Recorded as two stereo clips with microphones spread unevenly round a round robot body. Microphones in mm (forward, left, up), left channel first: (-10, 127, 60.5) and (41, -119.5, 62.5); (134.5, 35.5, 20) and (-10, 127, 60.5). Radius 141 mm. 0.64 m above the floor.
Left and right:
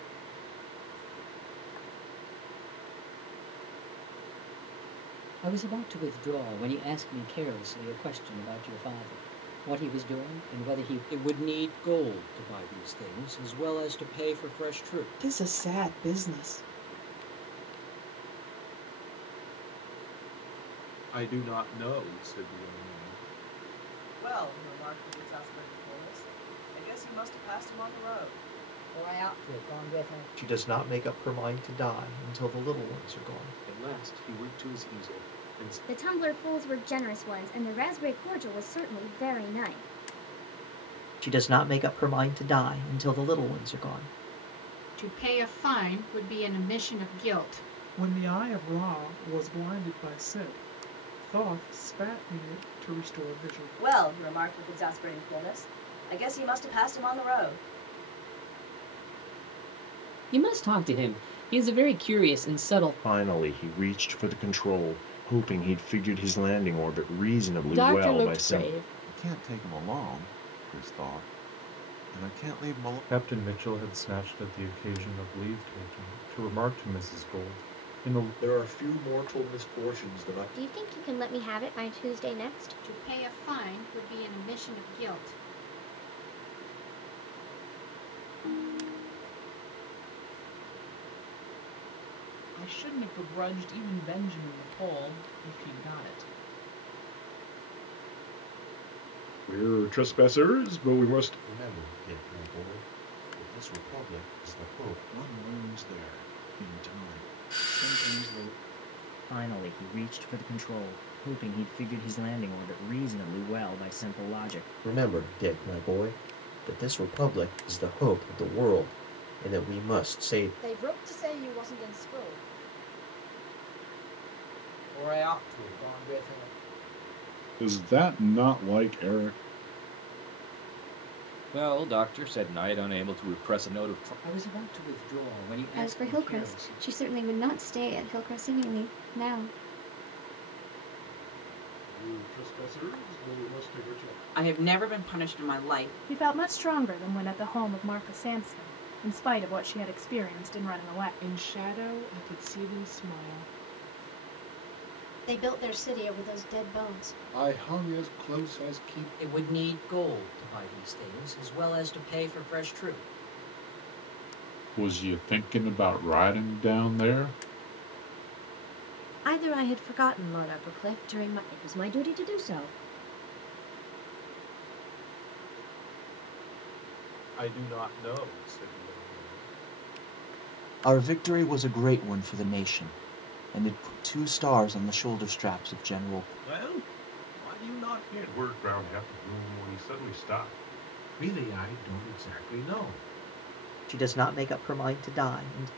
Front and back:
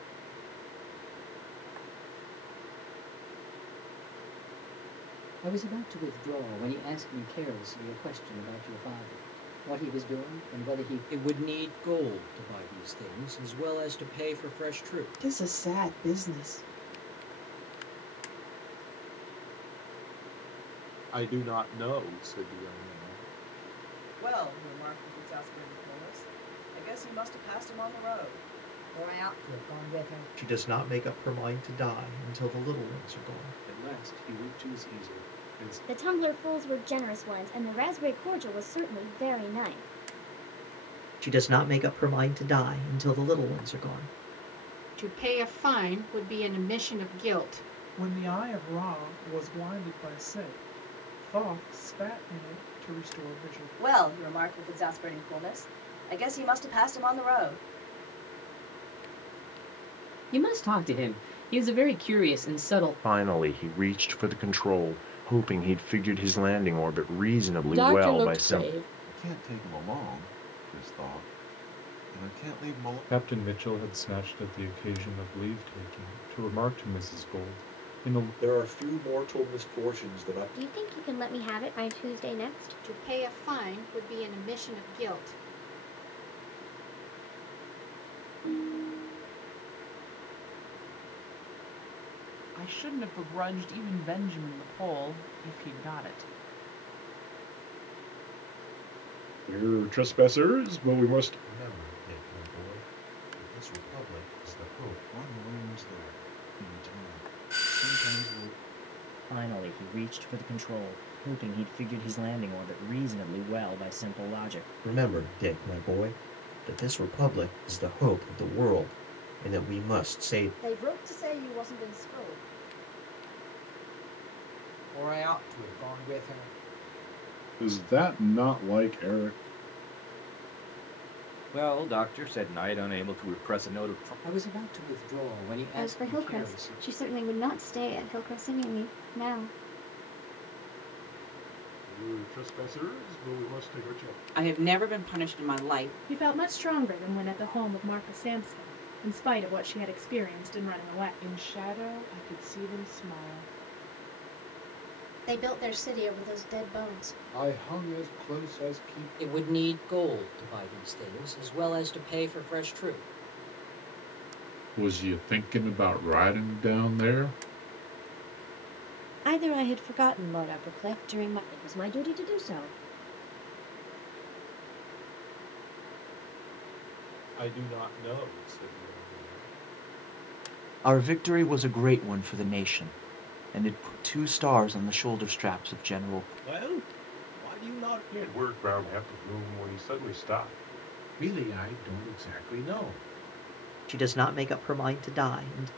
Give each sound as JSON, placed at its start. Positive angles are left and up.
{"t": 5.4, "sound": "a man speaking", "azimuth_deg": -135, "distance_m": 0.7}
{"t": 11.1, "sound": "a man speaking", "azimuth_deg": 160, "distance_m": 0.8}
{"t": 15.2, "sound": "a woman speaking", "azimuth_deg": -135, "distance_m": 1.3}
{"t": 21.1, "sound": "a man speaking", "azimuth_deg": 70, "distance_m": 0.7}
{"t": 24.2, "sound": "a woman speaking", "azimuth_deg": 115, "distance_m": 1.6}
{"t": 28.9, "sound": "a woman speaking", "azimuth_deg": 155, "distance_m": 1.1}
{"t": 30.4, "sound": "a man speaking", "azimuth_deg": 155, "distance_m": 1.2}
{"t": 33.7, "sound": "a man speaking", "azimuth_deg": -150, "distance_m": 0.9}
{"t": 35.9, "sound": "a woman speaking", "azimuth_deg": 100, "distance_m": 0.7}
{"t": 41.2, "sound": "a man speaking", "azimuth_deg": 165, "distance_m": 1.0}
{"t": 45.0, "sound": "a woman speaking", "azimuth_deg": 100, "distance_m": 1.6}
{"t": 48.0, "sound": "a woman speaking", "azimuth_deg": -110, "distance_m": 1.0}
{"t": 53.8, "sound": "a woman speaking", "azimuth_deg": 110, "distance_m": 1.8}
{"t": 60.3, "sound": "a man speaking", "azimuth_deg": -100, "distance_m": 0.7}
{"t": 63.0, "sound": "a man speaking", "azimuth_deg": 55, "distance_m": 0.7}
{"t": 67.7, "sound": "a woman speaking", "azimuth_deg": 90, "distance_m": 0.5}
{"t": 69.1, "sound": "a man speaking", "azimuth_deg": -140, "distance_m": 0.5}
{"t": 73.1, "sound": "a man speaking", "azimuth_deg": -5, "distance_m": 0.8}
{"t": 78.4, "sound": "a man speaking", "azimuth_deg": 85, "distance_m": 1.5}
{"t": 80.5, "sound": "a woman speaking", "azimuth_deg": 15, "distance_m": 0.9}
{"t": 82.8, "sound": "a woman speaking", "azimuth_deg": 95, "distance_m": 1.5}
{"t": 88.4, "sound": "a ringtone", "azimuth_deg": 140, "distance_m": 1.0}
{"t": 92.5, "sound": "a woman speaking", "azimuth_deg": 60, "distance_m": 1.2}
{"t": 99.5, "sound": "a man speaking", "azimuth_deg": 125, "distance_m": 0.7}
{"t": 101.5, "sound": "a man speaking", "azimuth_deg": -145, "distance_m": 1.2}
{"t": 105.1, "sound": "a man speaking", "azimuth_deg": -110, "distance_m": 0.8}
{"t": 107.5, "sound": "a doorbell", "azimuth_deg": 60, "distance_m": 1.2}
{"t": 109.3, "sound": "a man speaking", "azimuth_deg": 110, "distance_m": 0.6}
{"t": 114.8, "sound": "a man speaking", "azimuth_deg": 160, "distance_m": 1.3}
{"t": 120.6, "sound": "a woman speaking", "azimuth_deg": 15, "distance_m": 1.0}
{"t": 124.9, "sound": "a woman speaking", "azimuth_deg": 110, "distance_m": 1.7}
{"t": 127.6, "sound": "a man speaking", "azimuth_deg": -110, "distance_m": 0.6}
{"t": 131.5, "sound": "a man speaking", "azimuth_deg": -35, "distance_m": 0.6}
{"t": 134.2, "sound": "a man speaking", "azimuth_deg": 70, "distance_m": 1.6}
{"t": 135.8, "sound": "a woman speaking", "azimuth_deg": -80, "distance_m": 0.9}
{"t": 141.9, "sound": "a man speaking", "azimuth_deg": 75, "distance_m": 1.7}
{"t": 144.3, "sound": "a woman speaking", "azimuth_deg": 105, "distance_m": 1.6}
{"t": 146.1, "sound": "a woman speaking", "azimuth_deg": 180, "distance_m": 0.9}
{"t": 151.2, "sound": "a woman speaking", "azimuth_deg": -115, "distance_m": 0.9}
{"t": 155.3, "sound": "a woman speaking", "azimuth_deg": 115, "distance_m": 1.8}
{"t": 157.3, "sound": "a man speaking", "azimuth_deg": -90, "distance_m": 0.9}
{"t": 159.2, "sound": "a man speaking", "azimuth_deg": 80, "distance_m": 1.4}
{"t": 164.8, "sound": "a man speaking", "azimuth_deg": 155, "distance_m": 0.8}
{"t": 169.2, "sound": "a woman speaking", "azimuth_deg": 90, "distance_m": 0.7}
{"t": 171.5, "sound": "a woman speaking", "azimuth_deg": -95, "distance_m": 0.6}
{"t": 177.4, "sound": "a man speaking", "azimuth_deg": -175, "distance_m": 1.3}
{"t": 180.8, "sound": "a man speaking", "azimuth_deg": 45, "distance_m": 0.7}
{"t": 186.4, "sound": "a man speaking", "azimuth_deg": 100, "distance_m": 0.8}
{"t": 188.1, "sound": "a man speaking", "azimuth_deg": 75, "distance_m": 1.4}
{"t": 191.2, "sound": "a man speaking", "azimuth_deg": 125, "distance_m": 1.4}
{"t": 193.9, "sound": "a man speaking", "azimuth_deg": 35, "distance_m": 0.6}